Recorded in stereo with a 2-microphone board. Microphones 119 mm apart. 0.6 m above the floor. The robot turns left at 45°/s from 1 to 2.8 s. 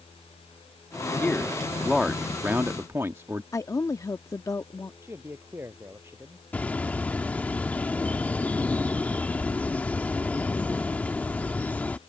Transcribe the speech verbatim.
Ears, large, round at the points, or... I only hope the belt won't... She'd be a queer girl if she didn't.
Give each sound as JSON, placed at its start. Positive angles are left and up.
{"t": 1.2, "sound": "a man speaking", "side_deg": 15}
{"t": 3.5, "sound": "a woman speaking", "side_deg": 30}
{"t": 5.0, "sound": "a man speaking", "side_deg": -20}
{"t": 6.5, "sound": "a bird", "side_deg": 15}